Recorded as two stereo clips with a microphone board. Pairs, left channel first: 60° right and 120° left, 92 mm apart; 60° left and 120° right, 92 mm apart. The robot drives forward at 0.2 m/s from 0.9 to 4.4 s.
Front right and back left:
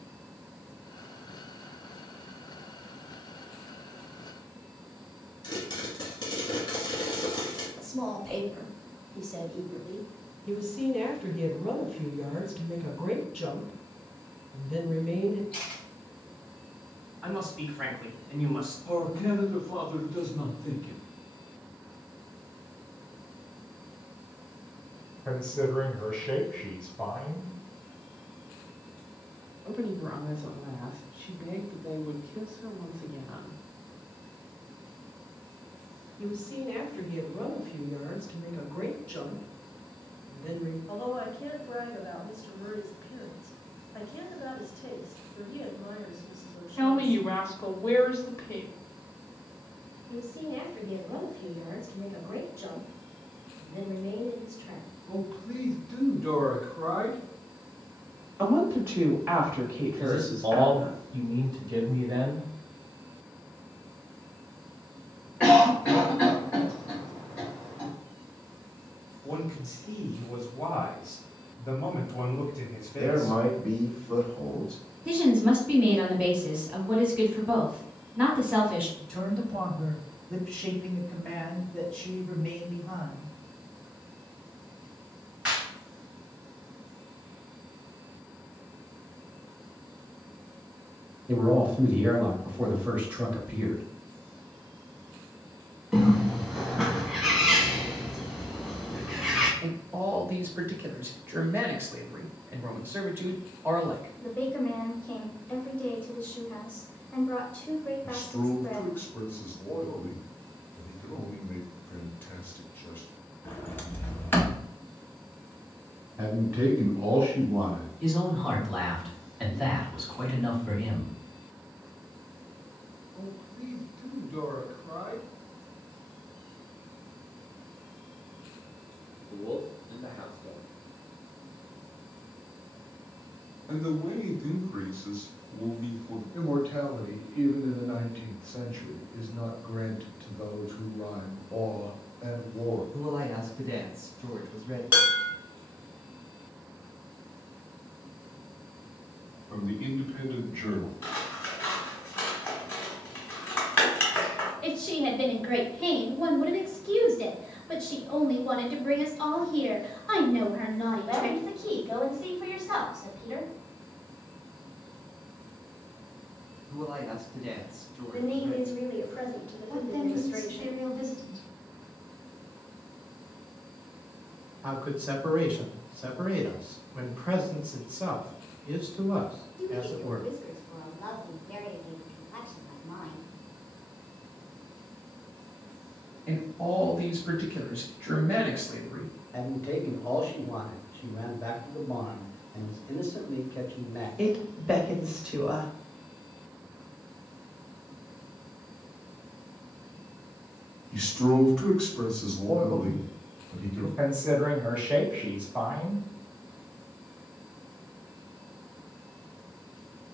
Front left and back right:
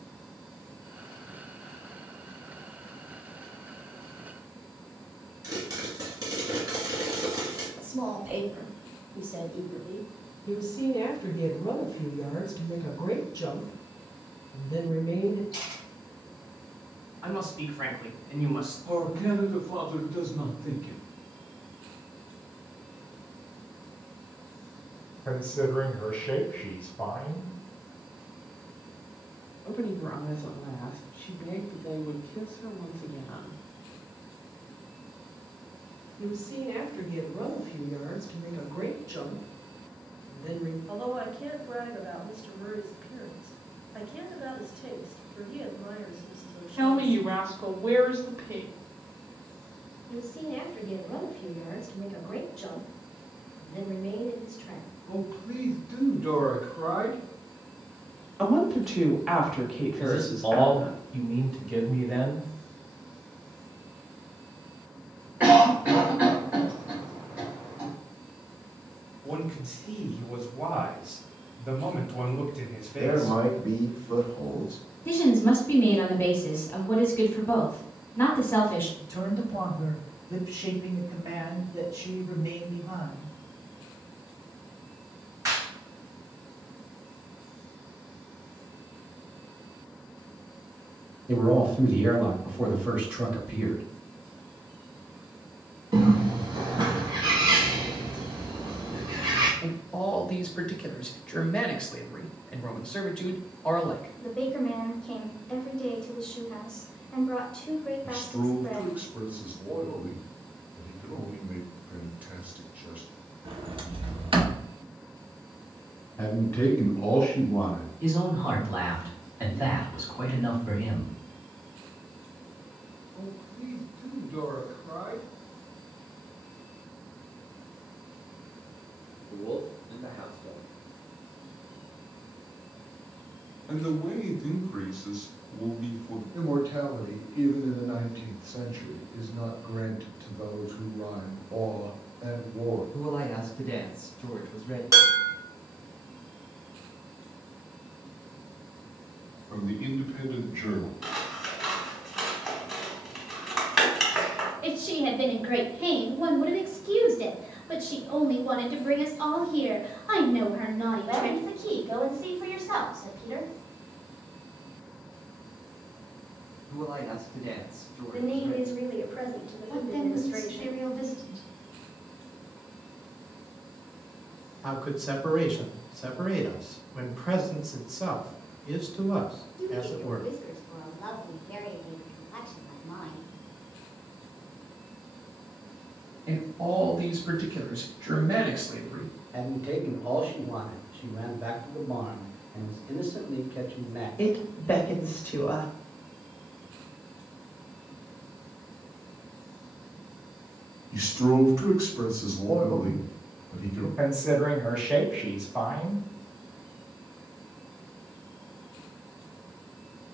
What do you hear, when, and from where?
5.4 s a pop: 90° right, 1.5 m
7.8 s a woman speaking: 140° right, 0.9 m
10.5 s a woman speaking: 30° left, 1.0 m
15.5 s a camera shutter: 135° right, 1.9 m
17.2 s a man speaking: 155° right, 1.8 m
18.9 s a man speaking: 90° right, 1.4 m
25.2 s a man speaking: 5° left, 1.0 m
29.6 s a woman speaking: 65° left, 0.8 m
36.2 s a woman speaking: 120° right, 1.6 m
40.9 s a woman speaking: 50° right, 1.0 m
46.8 s a woman speaking: 90° right, 1.0 m
50.1 s a woman speaking: 140° left, 1.6 m
55.1 s a man speaking: 145° right, 1.4 m
58.4 s a woman speaking: 155° left, 1.1 m
60.0 s a man speaking: 155° left, 1.3 m
65.4 s a cough: 115° right, 1.5 m
69.2 s a man speaking: 60° right, 1.0 m
73.0 s a man speaking: 135° right, 1.8 m
75.0 s a woman speaking: 65° left, 1.1 m
79.0 s a man speaking: 140° right, 1.6 m
85.5 s a clap: 160° right, 1.7 m
91.3 s a man speaking: straight behind, 1.2 m
95.9 s a bird: 150° right, 0.8 m
99.6 s a man speaking: 125° left, 0.9 m
104.2 s a woman speaking: 10° right, 0.9 m
108.0 s a man speaking: 80° right, 0.9 m
113.5 s a sliding door: 125° right, 0.7 m
116.2 s a man speaking: 85° left, 1.0 m
118.0 s a man speaking: 155° right, 1.8 m
123.2 s a man speaking: 160° right, 1.0 m
129.3 s a man speaking: 110° right, 1.6 m
133.7 s a man speaking: 165° left, 1.1 m
136.3 s a man speaking: 130° right, 1.1 m
142.9 s a woman speaking: 120° left, 1.3 m
144.9 s dishes clattering: 170° right, 1.4 m
149.5 s a man speaking: 105° right, 1.7 m
151.0 s scissors: 40° right, 1.2 m
154.6 s a woman speaking: 125° right, 1.3 m
161.1 s a woman speaking: 160° right, 1.9 m
166.7 s a woman speaking: 155° right, 1.5 m
168.1 s a woman speaking: 65° right, 1.2 m
169.7 s a woman speaking: 165° left, 1.7 m
174.6 s a man speaking: 165° left, 0.9 m
179.6 s a woman speaking: 5° right, 1.0 m
186.3 s a man speaking: 130° right, 1.3 m
189.3 s a man speaking: 85° right, 0.9 m
194.2 s a woman speaking: 55° left, 0.9 m
200.9 s a man speaking: 140° right, 1.7 m
204.0 s a man speaking: 175° left, 1.3 m